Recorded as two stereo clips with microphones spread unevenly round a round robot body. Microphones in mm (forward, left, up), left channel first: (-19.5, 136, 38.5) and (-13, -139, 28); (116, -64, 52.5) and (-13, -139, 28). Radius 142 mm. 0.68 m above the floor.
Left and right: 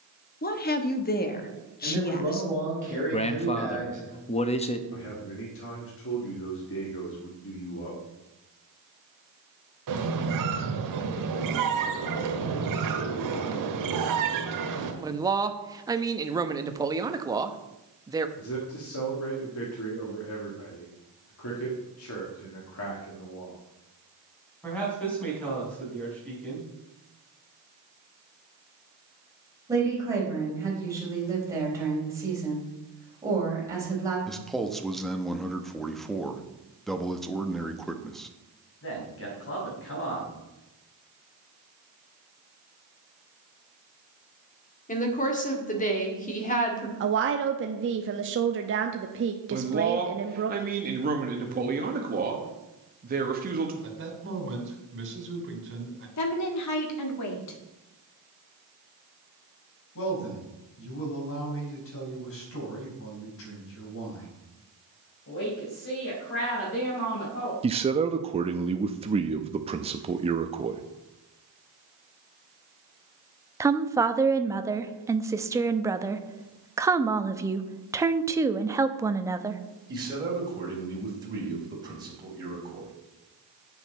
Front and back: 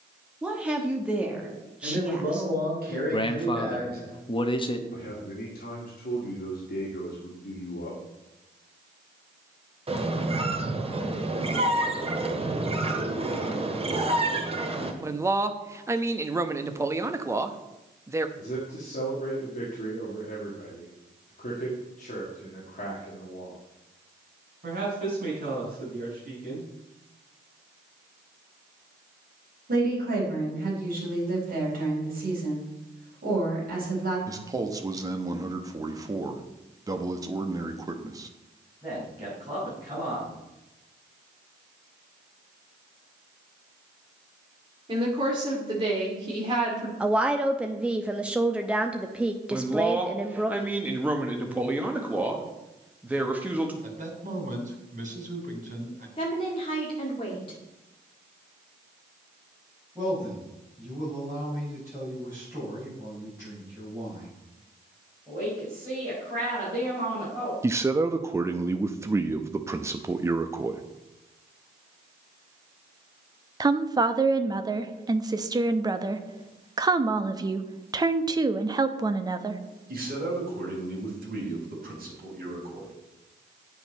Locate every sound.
0.4 s a woman speaking: 140° left, 1.0 m
1.8 s a man speaking: 165° right, 4.5 m
3.1 s a man speaking: 55° left, 0.9 m
4.9 s a man speaking: 50° left, 2 m
9.9 s a squeak: 100° right, 1.6 m
15.0 s a man speaking: 145° right, 0.8 m
18.4 s a man speaking: 70° left, 1.7 m
24.6 s a man speaking: 175° left, 4.5 m
29.7 s a woman speaking: 165° right, 4 m
34.3 s a man speaking: 175° right, 0.9 m
38.8 s a man speaking: 135° left, 4.5 m
44.9 s a woman speaking: 150° left, 2.0 m
47.0 s a woman speaking: 80° right, 0.8 m
49.5 s a man speaking: 95° right, 1.2 m
53.8 s a man speaking: 130° right, 3 m
56.2 s a woman speaking: 95° left, 1.8 m
60.0 s a man speaking: 130° left, 4.5 m
65.3 s a woman speaking: 135° left, 5 m
67.6 s a man speaking: 125° right, 0.6 m
73.6 s a woman speaking: 155° right, 0.7 m
79.9 s a man speaking: 165° right, 4 m